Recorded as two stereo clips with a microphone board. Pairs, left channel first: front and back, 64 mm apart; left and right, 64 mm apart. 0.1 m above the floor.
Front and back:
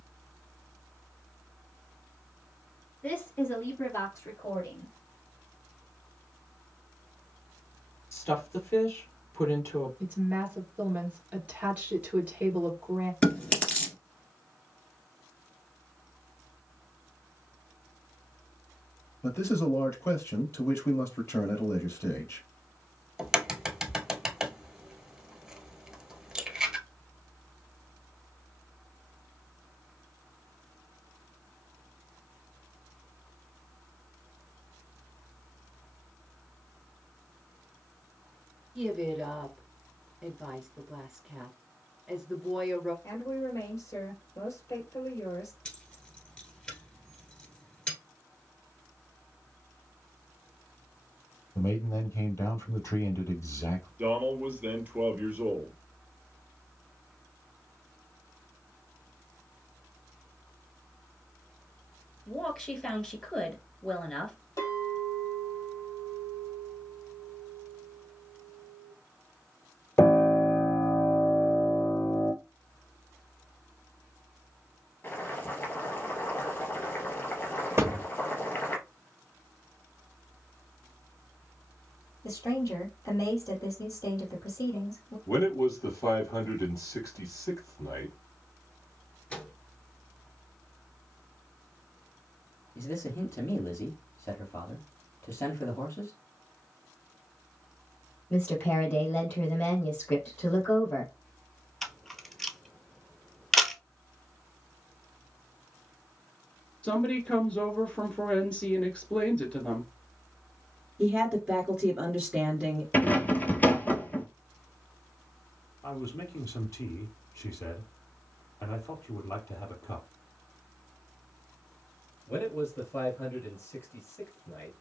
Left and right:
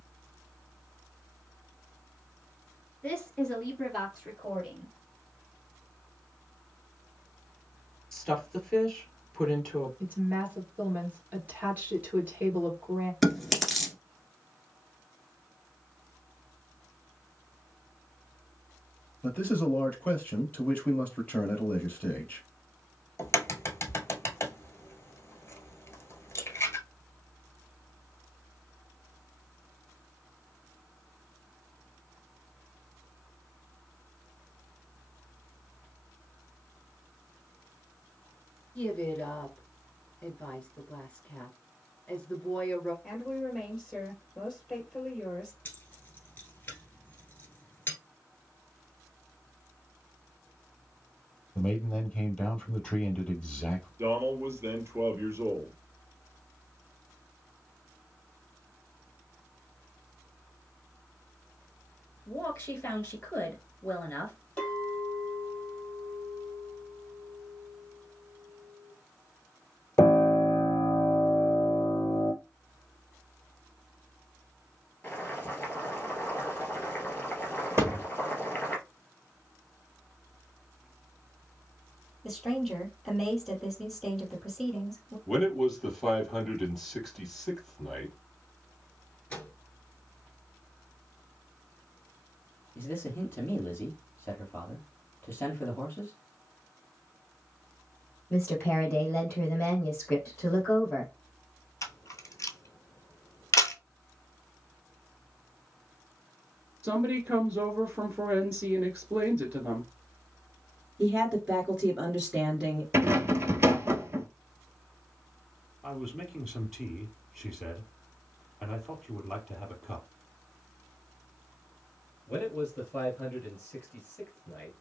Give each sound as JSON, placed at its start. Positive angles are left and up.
{"t": 3.0, "sound": "a woman speaking", "azimuth_deg": 40, "distance_m": 1.4}
{"t": 8.1, "sound": "a woman speaking", "azimuth_deg": 10, "distance_m": 1.8}
{"t": 10.0, "sound": "a woman speaking", "azimuth_deg": -130, "distance_m": 1.9}
{"t": 13.2, "sound": "chewing", "azimuth_deg": 5, "distance_m": 1.4}
{"t": 19.2, "sound": "a man speaking", "azimuth_deg": 30, "distance_m": 2.0}
{"t": 23.2, "sound": "a crack", "azimuth_deg": 100, "distance_m": 0.9}
{"t": 38.8, "sound": "a woman speaking", "azimuth_deg": 110, "distance_m": 1.1}
{"t": 43.0, "sound": "a woman speaking", "azimuth_deg": 15, "distance_m": 2.5}
{"t": 45.6, "sound": "keys jangling", "azimuth_deg": 60, "distance_m": 1.2}
{"t": 51.5, "sound": "a man speaking", "azimuth_deg": 20, "distance_m": 3.0}
{"t": 54.0, "sound": "a man speaking", "azimuth_deg": -125, "distance_m": 2.0}
{"t": 62.3, "sound": "a woman speaking", "azimuth_deg": 55, "distance_m": 1.4}
{"t": 64.6, "sound": "a clink", "azimuth_deg": 25, "distance_m": 2.5}
{"t": 70.0, "sound": "a piano", "azimuth_deg": 50, "distance_m": 1.1}
{"t": 75.0, "sound": "boiling", "azimuth_deg": 35, "distance_m": 2.5}
{"t": 77.8, "sound": "a thud", "azimuth_deg": -135, "distance_m": 1.7}
{"t": 82.2, "sound": "a woman speaking", "azimuth_deg": 5, "distance_m": 3.0}
{"t": 85.3, "sound": "a man speaking", "azimuth_deg": 10, "distance_m": 2.5}
{"t": 89.3, "sound": "a microwave", "azimuth_deg": 45, "distance_m": 1.0}
{"t": 92.8, "sound": "a man speaking", "azimuth_deg": 40, "distance_m": 3.0}
{"t": 98.3, "sound": "a woman speaking", "azimuth_deg": 25, "distance_m": 2.0}
{"t": 101.8, "sound": "a camera shutter", "azimuth_deg": 85, "distance_m": 0.7}
{"t": 106.8, "sound": "a woman speaking", "azimuth_deg": -55, "distance_m": 1.3}
{"t": 111.0, "sound": "a woman speaking", "azimuth_deg": -145, "distance_m": 1.8}
{"t": 112.9, "sound": "a rattle", "azimuth_deg": -55, "distance_m": 0.6}
{"t": 115.8, "sound": "a man speaking", "azimuth_deg": 5, "distance_m": 3.0}
{"t": 122.3, "sound": "a man speaking", "azimuth_deg": 30, "distance_m": 1.9}